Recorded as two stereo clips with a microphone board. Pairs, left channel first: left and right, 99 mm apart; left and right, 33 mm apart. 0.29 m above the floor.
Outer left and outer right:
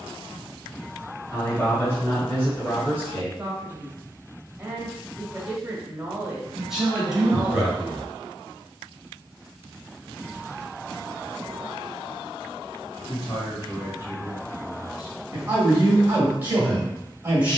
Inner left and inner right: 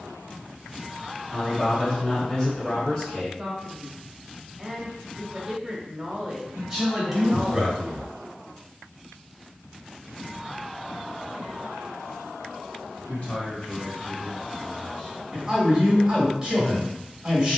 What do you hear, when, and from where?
1.3 s a man speaking: 20° left (ahead or behind), 1.0 m
3.4 s a man speaking: 20° right (ahead or behind), 1.0 m
6.5 s a man speaking: 5° right (ahead or behind), 1.2 m
13.1 s a man speaking: 45° left (ahead or behind), 1.7 m
15.3 s a man speaking: 20° right (ahead or behind), 1.3 m